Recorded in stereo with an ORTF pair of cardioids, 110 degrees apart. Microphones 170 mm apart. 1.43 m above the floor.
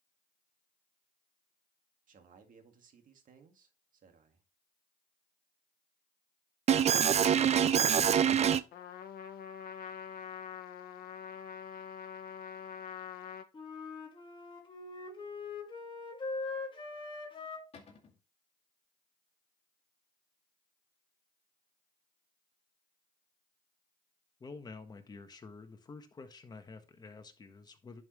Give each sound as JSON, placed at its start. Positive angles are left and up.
{"t": 2.1, "sound": "a man speaking", "azimuth_deg": -55, "distance_m": 1.9}
{"t": 6.7, "sound": "an alarm", "azimuth_deg": -40, "distance_m": 0.5}
{"t": 8.7, "sound": "a trumpet", "azimuth_deg": 60, "distance_m": 1.1}
{"t": 13.5, "sound": "a flute", "azimuth_deg": 30, "distance_m": 2.0}
{"t": 17.7, "sound": "a cupboard door", "azimuth_deg": 35, "distance_m": 2.5}
{"t": 24.4, "sound": "a man speaking", "azimuth_deg": 25, "distance_m": 1.4}